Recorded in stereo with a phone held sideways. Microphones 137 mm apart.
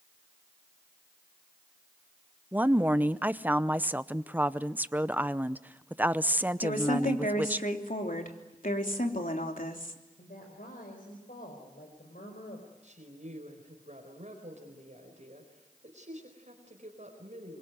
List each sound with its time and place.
2.5 s a woman speaking: 10° right (ahead or behind), 0.7 m
6.6 s a woman speaking: 70° left (ahead or behind), 3.5 m
10.2 s a woman speaking: 80° left, 5 m
12.8 s a woman speaking: 55° right (ahead or behind), 4.5 m